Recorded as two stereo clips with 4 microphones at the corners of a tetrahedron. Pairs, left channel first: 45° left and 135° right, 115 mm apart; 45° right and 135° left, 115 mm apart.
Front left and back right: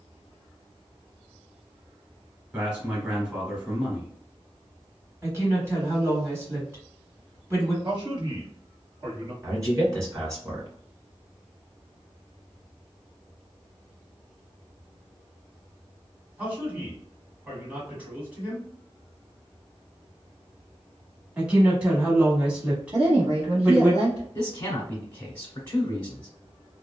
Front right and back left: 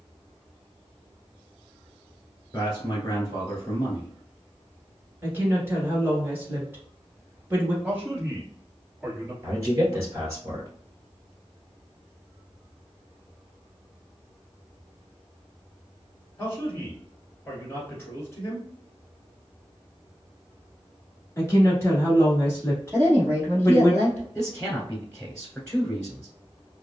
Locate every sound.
2.5 s a man speaking: 65° right, 1.2 m
5.2 s a woman speaking: 175° right, 1.5 m
7.8 s a man speaking: 155° right, 1.7 m
9.4 s a man speaking: straight behind, 1.8 m
16.4 s a man speaking: 75° right, 1.7 m
21.4 s a woman speaking: 65° right, 1.1 m
22.9 s a woman speaking: 160° right, 1.5 m
24.4 s a man speaking: 25° left, 1.1 m